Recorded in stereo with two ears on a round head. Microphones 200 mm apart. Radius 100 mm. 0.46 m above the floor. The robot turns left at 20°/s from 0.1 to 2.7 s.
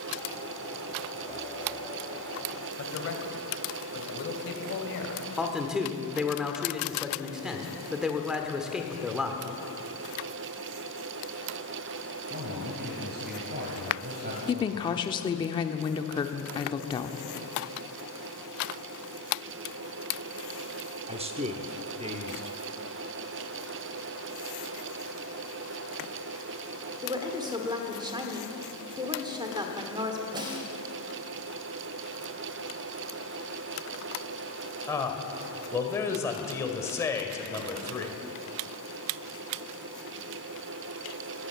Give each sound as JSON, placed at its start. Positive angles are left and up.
{"t": 2.8, "sound": "a man speaking", "side_deg": 60, "distance_m": 2.5}
{"t": 5.4, "sound": "a man speaking", "side_deg": -5, "distance_m": 1.5}
{"t": 12.3, "sound": "a man speaking", "side_deg": -45, "distance_m": 2.0}
{"t": 14.5, "sound": "a woman speaking", "side_deg": 20, "distance_m": 0.7}
{"t": 21.1, "sound": "a man speaking", "side_deg": -25, "distance_m": 0.9}
{"t": 27.0, "sound": "a woman speaking", "side_deg": -20, "distance_m": 1.5}
{"t": 30.3, "sound": "a snare drum", "side_deg": -20, "distance_m": 2.5}
{"t": 34.9, "sound": "a man speaking", "side_deg": 15, "distance_m": 2.0}